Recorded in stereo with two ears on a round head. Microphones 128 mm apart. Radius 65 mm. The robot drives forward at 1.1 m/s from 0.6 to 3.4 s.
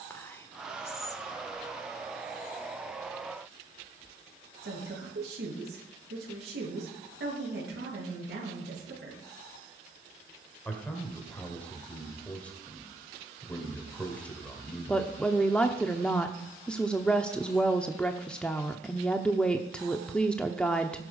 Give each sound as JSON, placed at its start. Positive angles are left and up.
{"t": 0.1, "sound": "whispering", "side_deg": 15, "distance_m": 1.4}
{"t": 4.6, "sound": "a woman speaking", "side_deg": -85, "distance_m": 7.0}
{"t": 10.7, "sound": "a man speaking", "side_deg": 10, "distance_m": 2.0}
{"t": 14.9, "sound": "a woman speaking", "side_deg": 5, "distance_m": 0.7}